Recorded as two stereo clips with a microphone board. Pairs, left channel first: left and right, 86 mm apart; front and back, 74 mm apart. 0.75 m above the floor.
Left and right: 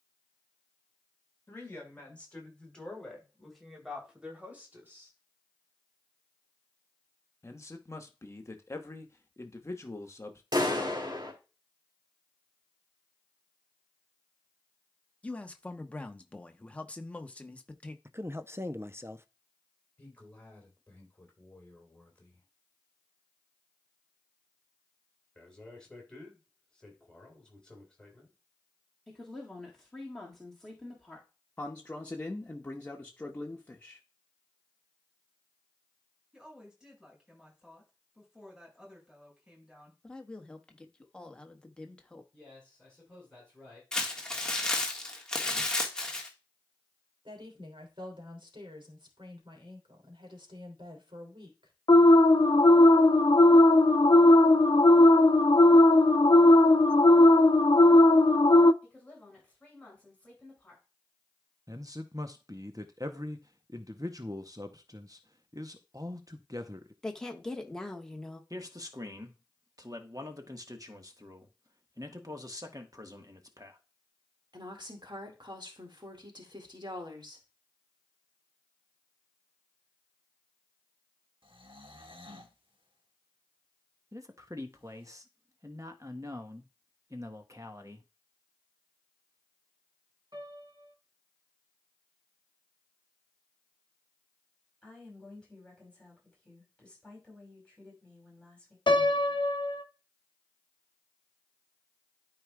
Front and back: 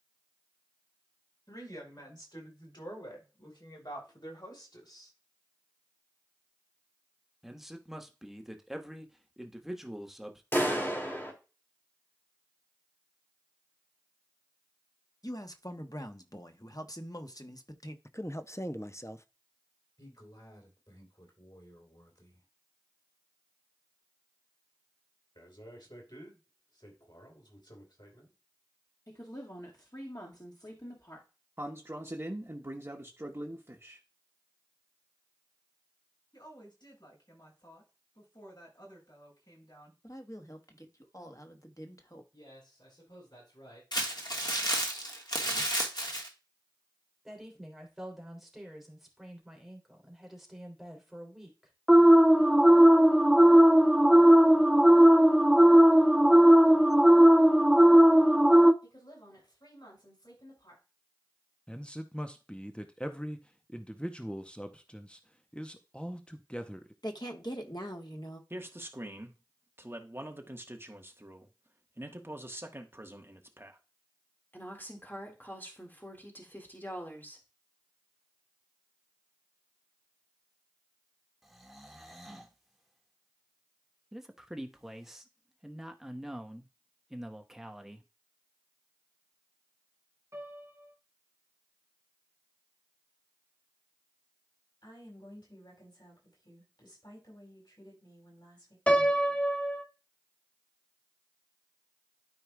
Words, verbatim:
Three young men stood at the doorway, looking about for their hostess. Hence it must be that every individual sub... You ask Farmer Brown's boy, who helps him most in his potato... I couldn't help saying to myself, be glad at banquet, warrior worthy. As I expected, said Quarles with some excitement. I could live on it three months and sleep in the park. Hans draws it in and brings out a struggling fish. You always did like him, I thought, before that other fellow came down. But I will help to get you all out of the dimmed hope. Yes, I suppose that's right. That evening I fell downstairs and sprained my ankle and had to stay in bed for a week. And sleep in the park. Hence it must be that every individual substance is altogether... They can't get it now, you know. Pierce the screen to let one of the constituents through and interpose a second prism in its path. An oxen cart costs from forty to fifty dollars. It is a pretty place, and not unknown in the locality. I am going to be reconciled with you, despite the way you treated me when last week...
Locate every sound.
1.5 s a woman speaking: 25° left, 4.5 m; by 5.1 s 30° right, 3 m
7.4 s a man speaking: 95° left, 1.1 m
10.5 s a clap: 60° right, 2.5 m
15.2 s a man speaking: 20° left, 0.9 m
18.1 s a man speaking: 40° right, 0.6 m
20.0 s a man speaking: 20° left, 3.5 m
25.4 s a man speaking: 10° left, 4 m
29.1 s a woman speaking: 5° left, 1.7 m
31.6 s a man speaking: 150° left, 1.0 m
36.3 s a woman speaking: 5° right, 5 m
40.0 s a woman speaking: 15° left, 1.2 m
42.3 s a man speaking: 10° left, 6.5 m
43.9 s crumpling: 10° left, 1.5 m
47.2 s a woman speaking: 95° right, 3 m
51.9 s an alarm: 95° left, 0.6 m
58.8 s a woman speaking: 15° left, 6.5 m
61.7 s a man speaking: 70° right, 0.7 m
67.0 s a woman speaking: 5° left, 1.3 m
68.5 s a man speaking: 125° right, 1.3 m
74.5 s a woman speaking: 65° right, 1.9 m
81.4 s snoring: 95° right, 1.2 m
84.1 s a man speaking: 100° right, 1.0 m
90.3 s a piano: 125° right, 2.5 m
94.8 s a woman speaking: 15° left, 5 m
98.9 s a piano: 70° left, 0.8 m